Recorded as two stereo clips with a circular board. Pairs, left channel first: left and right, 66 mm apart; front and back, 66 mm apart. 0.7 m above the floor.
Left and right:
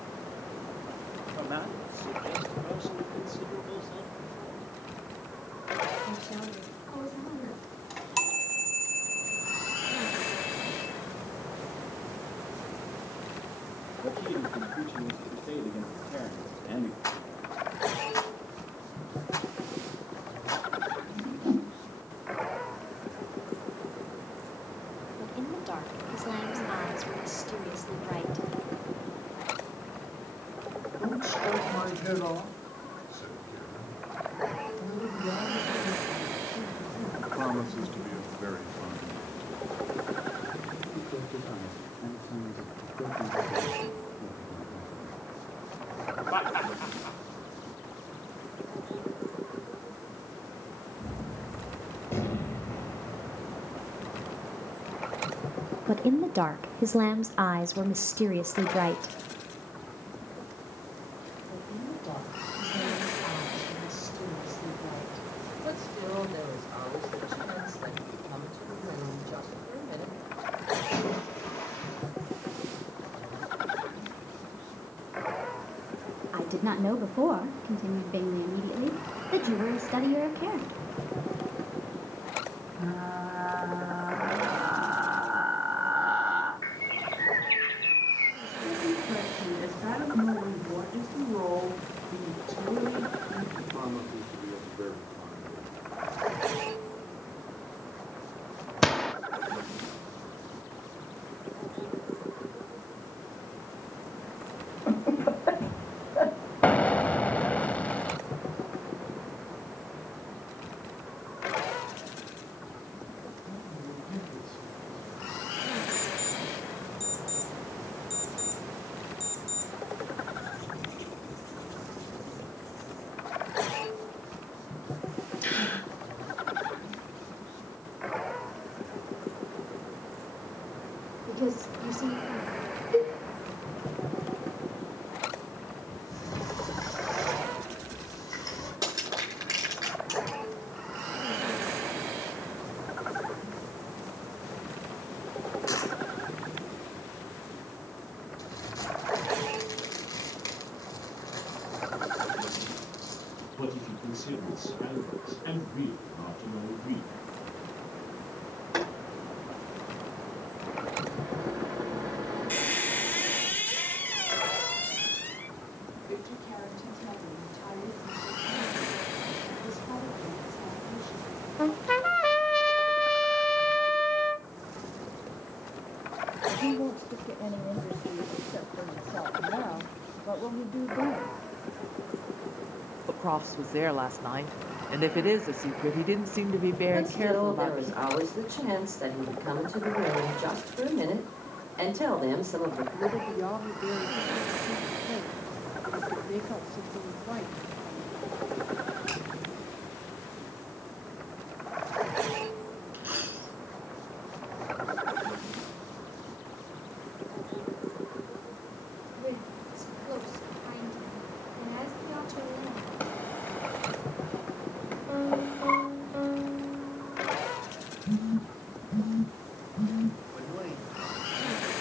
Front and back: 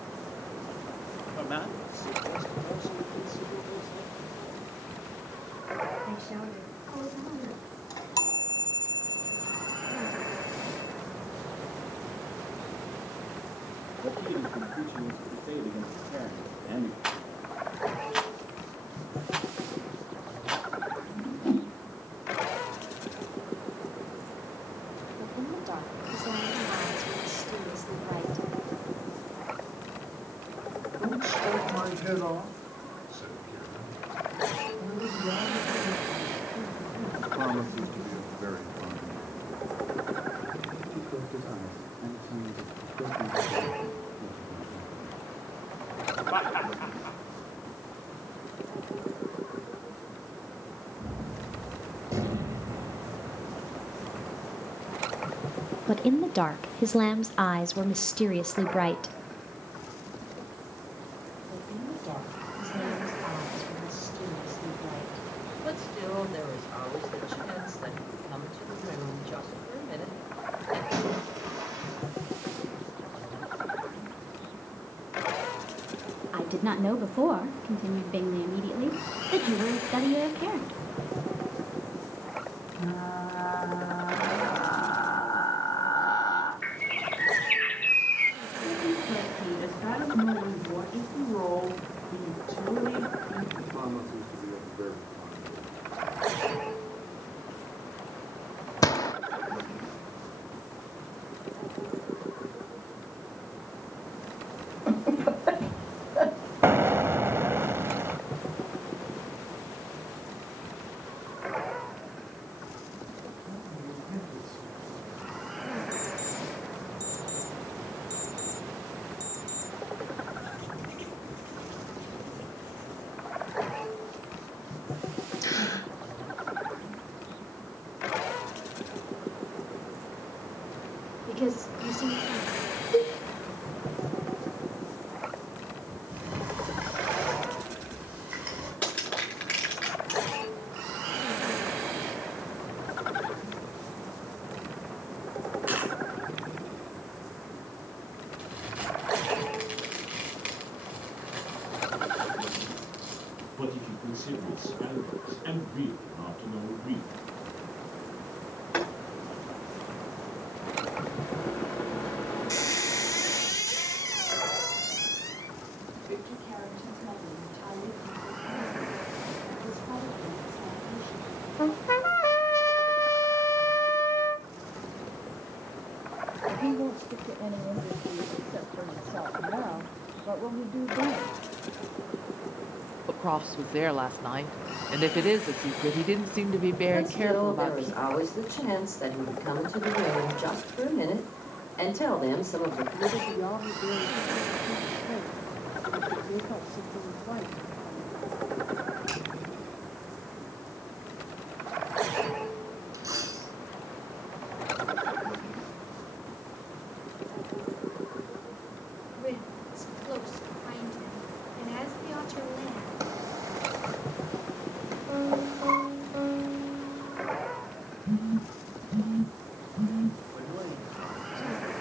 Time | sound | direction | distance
1.4 | a man speaking | 70° right | 1.2 m
6.0 | a woman speaking | 130° left | 7 m
7.9 | a chime | 5° left | 2 m
14.0 | a man speaking | 145° left | 1.4 m
17.0 | a rattle | 105° left | 1.2 m
21.1 | a whoosh | 75° right | 5.5 m
25.2 | a woman speaking | straight behind | 2.0 m
31.0 | a man speaking | 140° left | 4 m
34.8 | a woman speaking | 125° left | 7.5 m
37.2 | a man speaking | 170° right | 1.1 m
40.9 | a man speaking | 130° left | 1.4 m
46.3 | laughter | 45° left | 2.5 m
51.0 | a gunshot | 145° left | 2.5 m
55.9 | a woman speaking | 75° right | 0.7 m
61.5 | a woman speaking | 125° left | 6 m
65.6 | a woman speaking | 95° right | 3 m
70.9 | a splash | 145° left | 7 m
76.3 | a woman speaking | 125° right | 1.3 m
82.8 | frying | 25° right | 6.5 m
86.6 | a bird | 70° left | 0.7 m
88.4 | a woman speaking | 60° right | 6 m
93.5 | a man speaking | 140° right | 1.4 m
98.8 | a gunshot | 5° left | 0.9 m
104.9 | laughter | 110° left | 1.0 m
106.6 | an explosion | 150° left | 0.6 m
113.5 | a man speaking | 165° left | 6.5 m
115.9 | an alarm clock | 175° left | 3 m
120.3 | writing | 130° left | 9 m
125.4 | a gasp | 25° left | 2 m
131.3 | a woman speaking | 95° right | 1.9 m
132.9 | a cowbell | 35° right | 2.5 m
135.9 | a sliding door | 120° left | 6.5 m
138.8 | crushing | 65° right | 6.5 m
145.7 | a dropped coin | 120° left | 1.7 m
148.4 | a crack | 110° left | 2.5 m
153.6 | a man speaking | 125° left | 9.5 m
158.7 | boiling | 65° right | 7 m
162.5 | a squeak | 30° left | 0.7 m
166.1 | a woman speaking | 125° left | 9 m
171.6 | a trumpet | 10° left | 0.8 m
176.5 | a woman speaking | 140° left | 0.8 m
183.1 | a woman speaking | 120° right | 0.6 m
186.9 | a woman speaking | 45° right | 3.5 m
192.9 | a woman speaking | 10° left | 1.7 m
199.1 | a finger snap | 160° left | 6.5 m
202.9 | a dropped coin | 150° right | 2 m
209.2 | a woman speaking | 85° right | 4 m
213.0 | a drawer | 155° left | 1.6 m
215.1 | a piano | 145° right | 3.5 m
218.1 | a phone buzzing | 120° left | 8 m
220.3 | a man speaking | 175° right | 3.5 m